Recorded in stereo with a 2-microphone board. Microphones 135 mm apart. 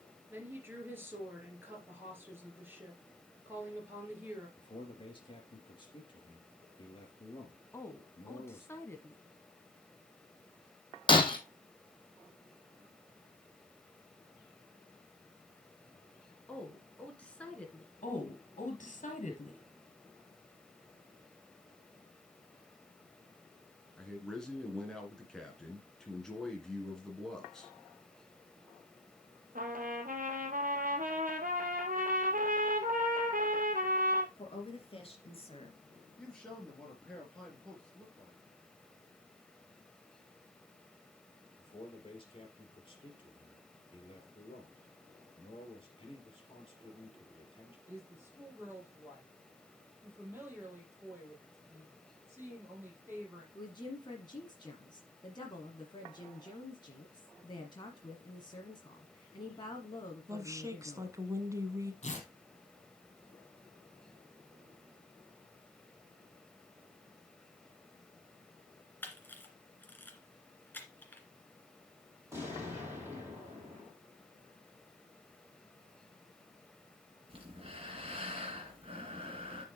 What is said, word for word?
Then he drew his sword and cut the hawsers of the ship, calling upon the hero. Before the base captain could speak to him, he left the room. Oh, oh, decidedly. Oh, oh, decidedly. Oh, oh, decidedly. I had risen and went out with the captain to enjoy a view of the bluffs. Pour over the fish and serve. You've shown them what a pair of hind posts look like. Before the base captain could speak to him, he left the room, nor was any responsibility to the attention. Is the schoolgirl's wife, who familiarly toyed with him, seeing only favor with Jim Fred Jinks Jones, the double of the Fred Jim Jones Jinks they had talked with in the servants' hall, and he bowed low before the shakes like a windy reach.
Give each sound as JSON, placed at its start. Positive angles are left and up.
{"t": 0.3, "sound": "a woman speaking", "side_deg": -15, "distance_m": 3.5}
{"t": 4.6, "sound": "a man speaking", "side_deg": 35, "distance_m": 2.5}
{"t": 7.7, "sound": "a woman speaking", "side_deg": 15, "distance_m": 1.0}
{"t": 11.1, "sound": "breaking glass", "side_deg": 35, "distance_m": 1.5}
{"t": 16.5, "sound": "a woman speaking", "side_deg": 10, "distance_m": 2.0}
{"t": 18.0, "sound": "a woman speaking", "side_deg": 55, "distance_m": 2.5}
{"t": 24.0, "sound": "a man speaking", "side_deg": 5, "distance_m": 2.0}
{"t": 29.6, "sound": "a trumpet", "side_deg": -80, "distance_m": 1.3}
{"t": 34.4, "sound": "a woman speaking", "side_deg": 40, "distance_m": 2.0}
{"t": 36.2, "sound": "a man speaking", "side_deg": 5, "distance_m": 3.5}
{"t": 41.6, "sound": "a man speaking", "side_deg": 40, "distance_m": 3.5}
{"t": 47.9, "sound": "a woman speaking", "side_deg": -15, "distance_m": 5.0}
{"t": 53.5, "sound": "a woman speaking", "side_deg": 30, "distance_m": 1.4}
{"t": 60.3, "sound": "a woman speaking", "side_deg": -25, "distance_m": 1.1}
{"t": 62.0, "sound": "tearing paper", "side_deg": 50, "distance_m": 3.0}
{"t": 69.0, "sound": "a camera shutter", "side_deg": 15, "distance_m": 2.0}
{"t": 72.3, "sound": "an explosion", "side_deg": -15, "distance_m": 6.0}
{"t": 77.3, "sound": "breathing", "side_deg": -45, "distance_m": 2.0}